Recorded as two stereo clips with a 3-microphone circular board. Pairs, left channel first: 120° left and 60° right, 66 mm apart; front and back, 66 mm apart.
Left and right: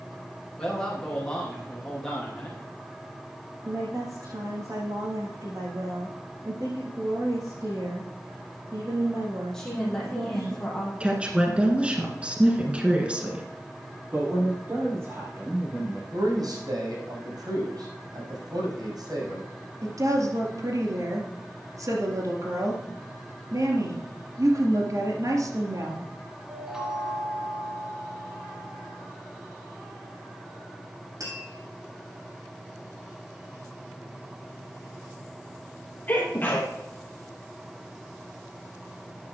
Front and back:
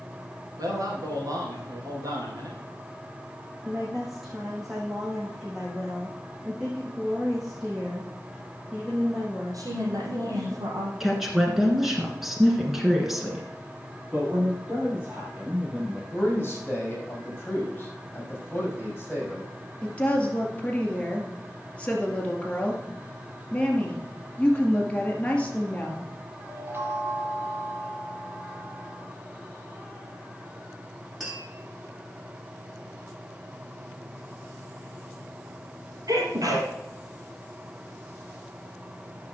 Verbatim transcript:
Well, I'll go along if we'll hold on a minute. In my best times I long after thy will, and think it glorious dear, even in my worst. She had let me in for all. Ketch went down the shop, sniffing curiously. But when it does happen, when the birds stay on the trees at the foot of the stable. It does look pretty there, said the little girl. Mammy, you can look at it nicely now.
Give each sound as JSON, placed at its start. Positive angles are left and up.
{"t": 0.6, "sound": "a man speaking", "azimuth_deg": -160, "distance_m": 4.5}
{"t": 3.6, "sound": "a woman speaking", "azimuth_deg": -100, "distance_m": 7.0}
{"t": 9.5, "sound": "a woman speaking", "azimuth_deg": -160, "distance_m": 4.0}
{"t": 11.0, "sound": "a woman speaking", "azimuth_deg": -100, "distance_m": 1.7}
{"t": 14.1, "sound": "a man speaking", "azimuth_deg": -110, "distance_m": 5.5}
{"t": 16.1, "sound": "a man speaking", "azimuth_deg": -60, "distance_m": 5.0}
{"t": 19.8, "sound": "a woman speaking", "azimuth_deg": -65, "distance_m": 2.5}
{"t": 26.5, "sound": "a chime", "azimuth_deg": -140, "distance_m": 1.9}
{"t": 31.2, "sound": "tapping", "azimuth_deg": -90, "distance_m": 7.0}
{"t": 36.1, "sound": "a sneeze", "azimuth_deg": 175, "distance_m": 3.0}